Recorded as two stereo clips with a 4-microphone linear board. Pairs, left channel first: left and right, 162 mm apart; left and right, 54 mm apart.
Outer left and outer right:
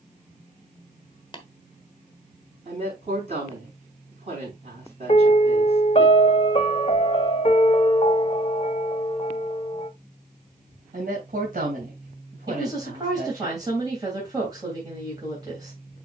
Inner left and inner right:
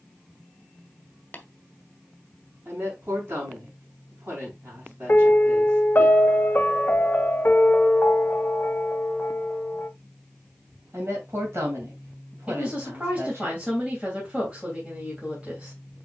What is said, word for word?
I met poor Dominic. What an ass that chip is. I met poor Dominic. What it was a surprise to find so many feathered folks living in the eucalyptus.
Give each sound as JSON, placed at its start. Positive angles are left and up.
{"t": 1.3, "sound": "tapping", "side_deg": 30, "distance_m": 1.3}
{"t": 2.6, "sound": "a woman speaking", "side_deg": -50, "distance_m": 4.0}
{"t": 5.1, "sound": "a piano", "side_deg": 40, "distance_m": 0.6}
{"t": 10.9, "sound": "a woman speaking", "side_deg": -60, "distance_m": 2.5}
{"t": 12.5, "sound": "a woman speaking", "side_deg": -25, "distance_m": 3.0}